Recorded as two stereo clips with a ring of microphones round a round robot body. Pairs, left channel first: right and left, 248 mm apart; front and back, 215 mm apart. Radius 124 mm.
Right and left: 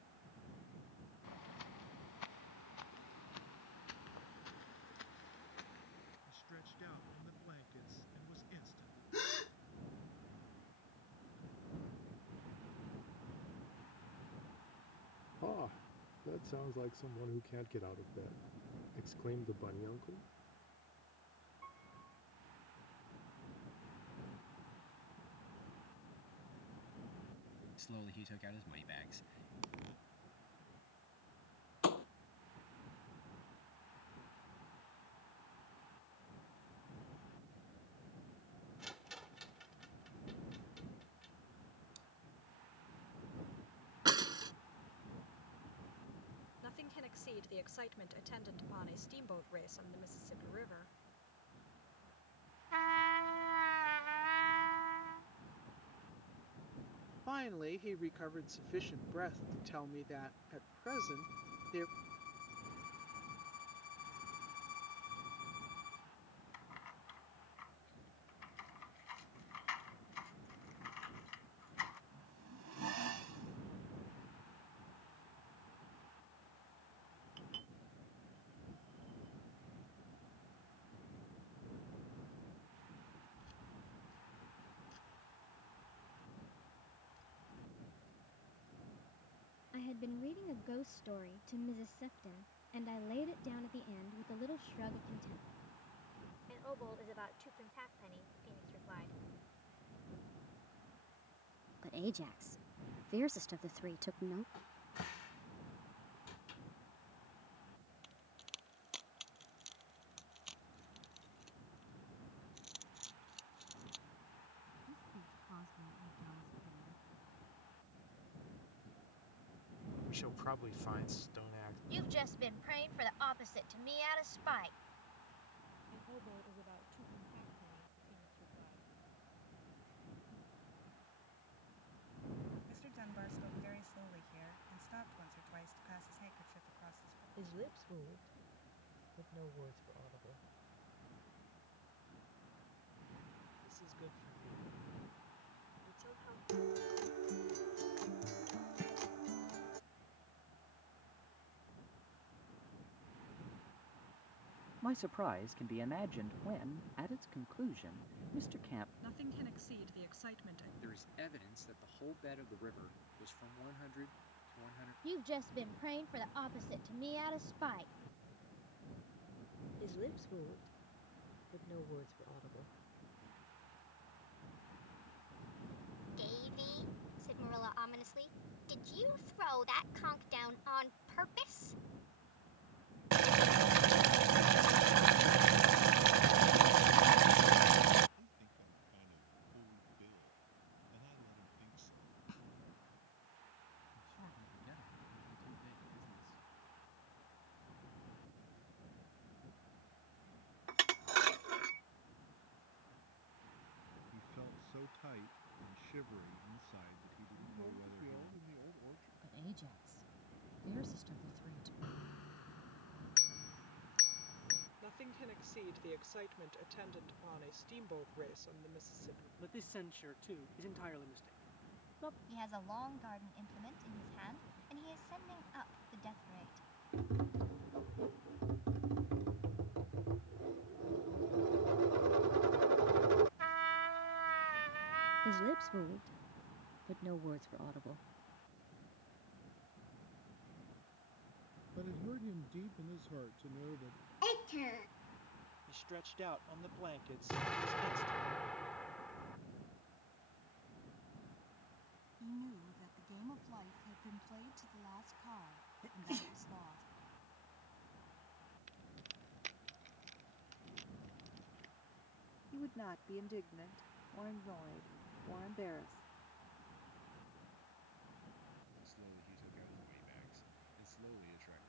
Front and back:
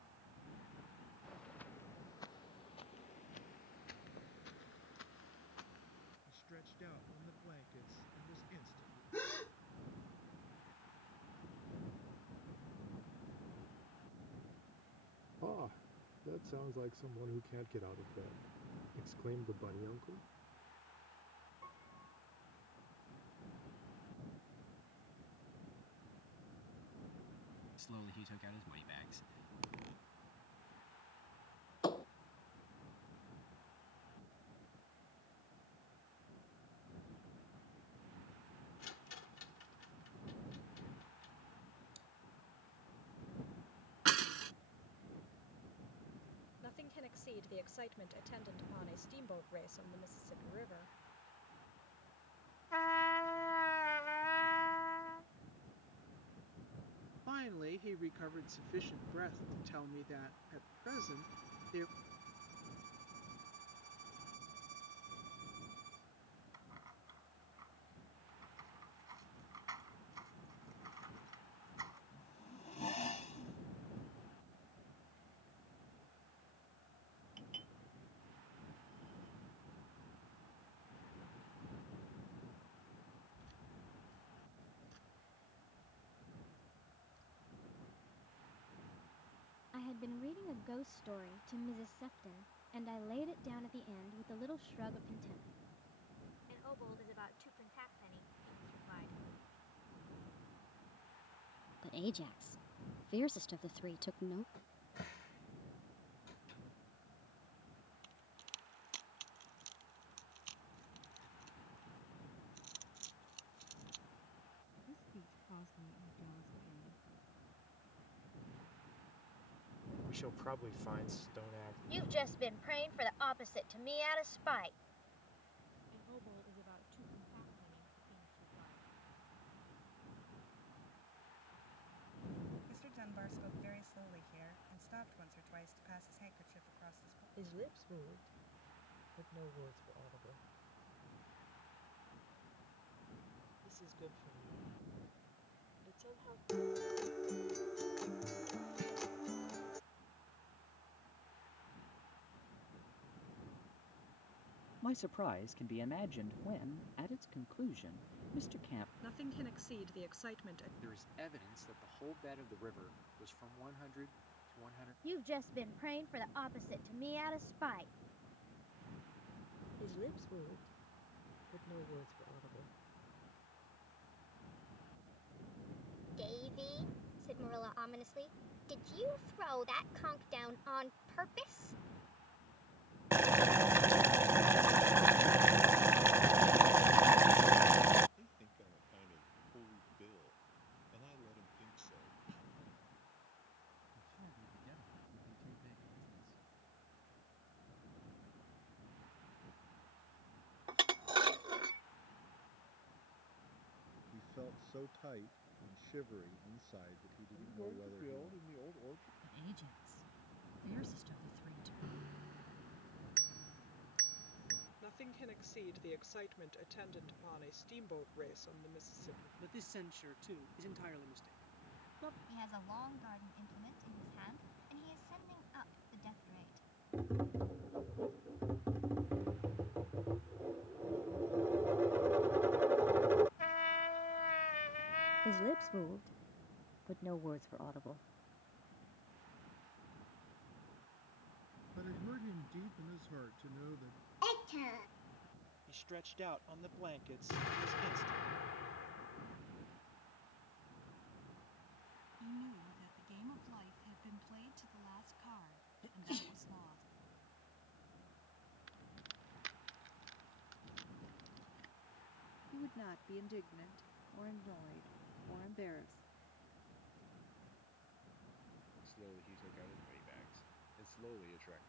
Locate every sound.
1.2 s footsteps: 90° right; by 6.2 s 35° right
6.3 s a man speaking: 55° right
9.1 s a gasp: 80° right
15.4 s a man speaking: 140° right
21.6 s a piano: 105° left
27.8 s a man speaking: 40° right
29.6 s a dropped coin: 135° left
31.8 s a thud: 70° right
38.8 s a rattle: straight ahead
42.0 s chewing: 115° left
44.0 s breaking glass: 165° left
46.6 s a woman speaking: 55° right
52.7 s a trumpet: 75° left
57.3 s a woman speaking: straight behind
60.9 s a violin: 125° right
66.5 s keys jangling: 105° right
72.1 s a zipper: 60° left
77.4 s dishes clattering: 125° left
83.3 s keys jangling: 130° right
89.7 s a woman speaking: 90° right
96.5 s a woman speaking: straight ahead
101.8 s a woman speaking: 30° left
104.5 s a cupboard door: 55° right
108.0 s a crack: straight behind
114.9 s a woman speaking: 60° left
120.1 s a man speaking: 90° right
121.9 s a woman speaking: 85° left
125.9 s a woman speaking: 150° left
132.7 s a woman speaking: 140° left
137.4 s a woman speaking: 140° left
143.6 s a woman speaking: 120° left
146.5 s a guitar: 90° left
148.8 s a snare drum: 170° left
154.8 s a man speaking: 15° left
159.0 s a woman speaking: 90° left
160.8 s a man speaking: 90° right
165.0 s a woman speaking: 125° left
169.8 s a woman speaking: 45° right
176.2 s a woman speaking: 95° right
183.1 s boiling: 100° left
188.2 s a man speaking: 95° left
192.3 s a snare drum: 115° right
193.9 s a man speaking: 125° right
200.7 s dishes clattering: 115° left
204.1 s a man speaking: 110° left
207.3 s a man speaking: 80° left
209.2 s a woman speaking: 165° left
211.8 s a bicycle bell: 120° right
214.8 s a woman speaking: 35° left
219.4 s a man speaking: 170° right
222.3 s a woman speaking: straight ahead
226.9 s tapping: 100° left
233.4 s a trumpet: 50° left
235.2 s a woman speaking: 75° left
241.8 s a man speaking: 155° left
244.2 s a child speaking: 30° right
245.7 s a man speaking: 145° left
247.3 s an explosion: 5° right
252.2 s a woman speaking: 165° left
255.8 s a sneeze: 25° left
258.7 s a crack: 155° left
262.5 s a woman speaking: 15° right
268.9 s a man speaking: 85° left